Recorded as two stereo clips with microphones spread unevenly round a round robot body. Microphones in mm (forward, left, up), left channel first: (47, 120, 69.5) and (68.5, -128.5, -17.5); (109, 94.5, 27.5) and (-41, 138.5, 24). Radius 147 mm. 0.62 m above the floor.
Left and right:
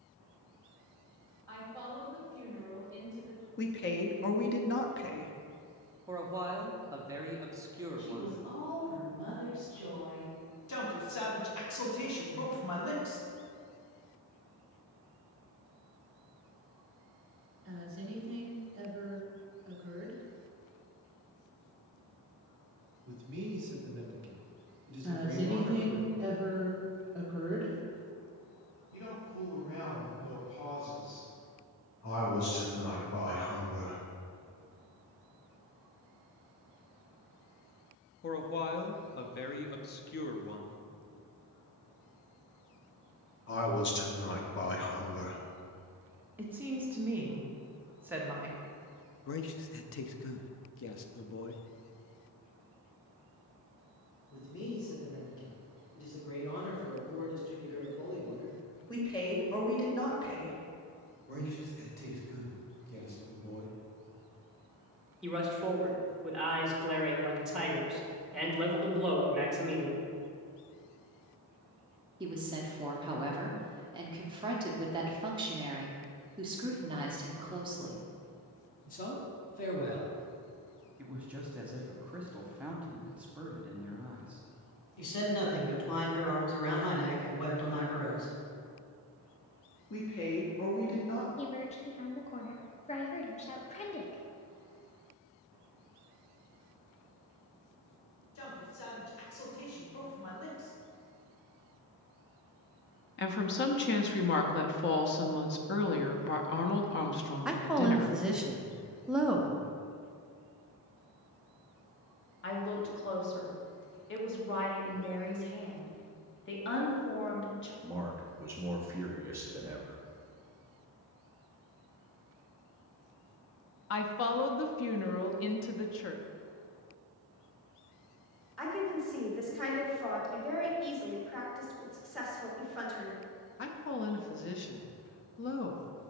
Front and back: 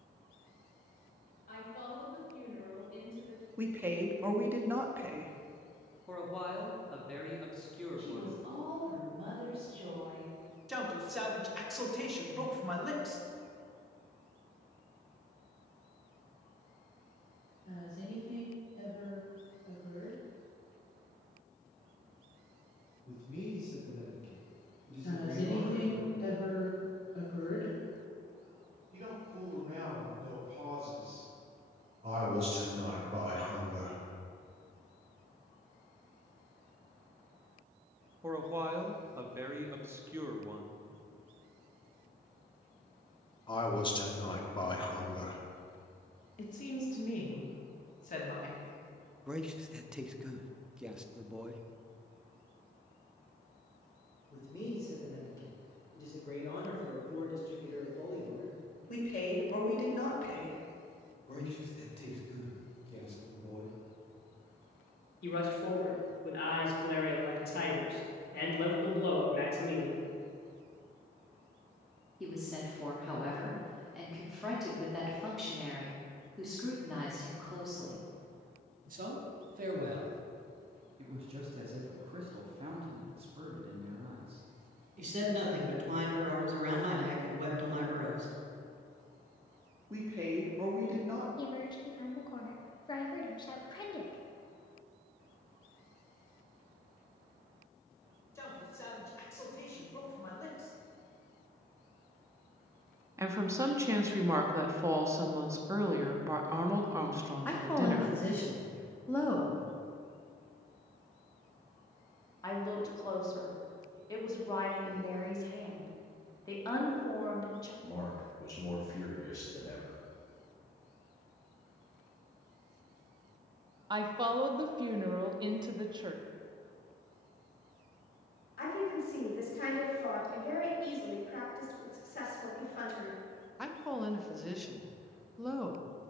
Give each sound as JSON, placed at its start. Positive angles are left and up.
{"t": 1.5, "sound": "a woman speaking", "azimuth_deg": 5, "distance_m": 2.0}
{"t": 3.6, "sound": "a woman speaking", "azimuth_deg": 115, "distance_m": 0.7}
{"t": 6.1, "sound": "a man speaking", "azimuth_deg": -100, "distance_m": 0.7}
{"t": 8.0, "sound": "a woman speaking", "azimuth_deg": 120, "distance_m": 1.9}
{"t": 10.7, "sound": "a man speaking", "azimuth_deg": 75, "distance_m": 1.9}
{"t": 17.6, "sound": "a woman speaking", "azimuth_deg": -70, "distance_m": 1.4}
{"t": 23.1, "sound": "a man speaking", "azimuth_deg": -70, "distance_m": 1.5}
{"t": 25.0, "sound": "a woman speaking", "azimuth_deg": -10, "distance_m": 1.2}
{"t": 28.9, "sound": "a man speaking", "azimuth_deg": 120, "distance_m": 1.8}
{"t": 32.0, "sound": "a man speaking", "azimuth_deg": 125, "distance_m": 1.5}
{"t": 38.2, "sound": "a man speaking", "azimuth_deg": 130, "distance_m": 0.6}
{"t": 43.5, "sound": "a man speaking", "azimuth_deg": 40, "distance_m": 1.2}
{"t": 46.4, "sound": "a woman speaking", "azimuth_deg": -25, "distance_m": 1.3}
{"t": 49.3, "sound": "a man speaking", "azimuth_deg": 85, "distance_m": 0.5}
{"t": 54.3, "sound": "a man speaking", "azimuth_deg": 50, "distance_m": 1.8}
{"t": 58.9, "sound": "a woman speaking", "azimuth_deg": 15, "distance_m": 2.5}
{"t": 61.3, "sound": "a man speaking", "azimuth_deg": 35, "distance_m": 2.5}
{"t": 65.2, "sound": "a man speaking", "azimuth_deg": -5, "distance_m": 1.6}
{"t": 72.2, "sound": "a woman speaking", "azimuth_deg": -110, "distance_m": 0.7}
{"t": 78.9, "sound": "a man speaking", "azimuth_deg": 165, "distance_m": 1.0}
{"t": 81.0, "sound": "a man speaking", "azimuth_deg": -150, "distance_m": 0.9}
{"t": 85.0, "sound": "a man speaking", "azimuth_deg": 125, "distance_m": 1.9}
{"t": 89.9, "sound": "a woman speaking", "azimuth_deg": 105, "distance_m": 1.1}
{"t": 91.4, "sound": "a woman speaking", "azimuth_deg": 15, "distance_m": 0.7}
{"t": 98.3, "sound": "a man speaking", "azimuth_deg": 55, "distance_m": 2.5}
{"t": 103.2, "sound": "a woman speaking", "azimuth_deg": 125, "distance_m": 0.6}
{"t": 107.5, "sound": "a woman speaking", "azimuth_deg": -80, "distance_m": 0.6}
{"t": 112.4, "sound": "a woman speaking", "azimuth_deg": 45, "distance_m": 1.6}
{"t": 117.8, "sound": "a man speaking", "azimuth_deg": -70, "distance_m": 0.6}
{"t": 123.9, "sound": "a woman speaking", "azimuth_deg": 130, "distance_m": 0.6}
{"t": 128.6, "sound": "a woman speaking", "azimuth_deg": -5, "distance_m": 2.5}
{"t": 133.6, "sound": "a woman speaking", "azimuth_deg": 80, "distance_m": 0.7}